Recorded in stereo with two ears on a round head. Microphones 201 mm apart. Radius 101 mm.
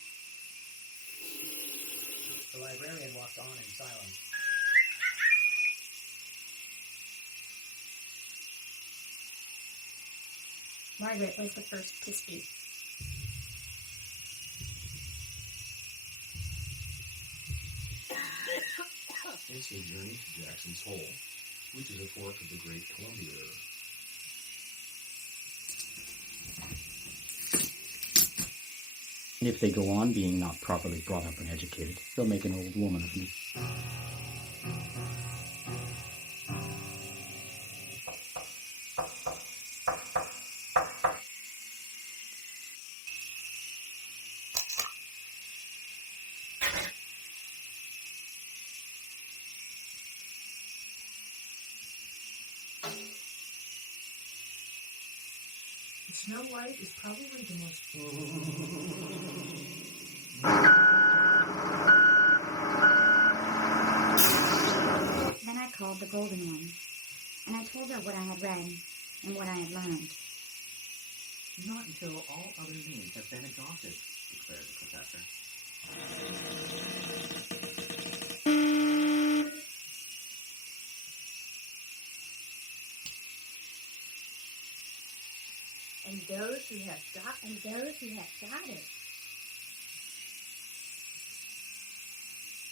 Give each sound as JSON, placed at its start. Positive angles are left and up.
{"t": 1.0, "sound": "a running tap", "side_deg": 5, "distance_m": 1.2}
{"t": 2.5, "sound": "a man speaking", "side_deg": 20, "distance_m": 2.5}
{"t": 4.3, "sound": "a bird", "side_deg": -5, "distance_m": 0.9}
{"t": 11.0, "sound": "a woman speaking", "side_deg": 55, "distance_m": 1.8}
{"t": 13.0, "sound": "an explosion", "side_deg": 20, "distance_m": 0.6}
{"t": 18.1, "sound": "a cough", "side_deg": 30, "distance_m": 0.8}
{"t": 19.5, "sound": "a man speaking", "side_deg": 25, "distance_m": 2.0}
{"t": 25.7, "sound": "tearing paper", "side_deg": 20, "distance_m": 1.6}
{"t": 29.4, "sound": "a man speaking", "side_deg": -5, "distance_m": 0.5}
{"t": 33.5, "sound": "a piano", "side_deg": 20, "distance_m": 2.5}
{"t": 38.1, "sound": "knocking", "side_deg": -55, "distance_m": 2.0}
{"t": 44.5, "sound": "tape being pulled", "side_deg": -15, "distance_m": 0.6}
{"t": 46.6, "sound": "writing", "side_deg": -55, "distance_m": 2.5}
{"t": 52.8, "sound": "a snare drum", "side_deg": 20, "distance_m": 2.5}
{"t": 56.1, "sound": "a woman speaking", "side_deg": 40, "distance_m": 2.5}
{"t": 57.9, "sound": "laughter", "side_deg": -15, "distance_m": 0.9}
{"t": 60.4, "sound": "an alarm", "side_deg": 15, "distance_m": 0.7}
{"t": 65.4, "sound": "a woman speaking", "side_deg": -45, "distance_m": 0.8}
{"t": 71.6, "sound": "a man speaking", "side_deg": -40, "distance_m": 1.2}
{"t": 75.8, "sound": "a cupboard door", "side_deg": 35, "distance_m": 0.9}
{"t": 78.5, "sound": "an alarm", "side_deg": 35, "distance_m": 0.6}
{"t": 83.0, "sound": "a finger snap", "side_deg": -25, "distance_m": 0.8}
{"t": 86.0, "sound": "a woman speaking", "side_deg": 0, "distance_m": 2.0}
{"t": 87.4, "sound": "a woman speaking", "side_deg": -20, "distance_m": 0.7}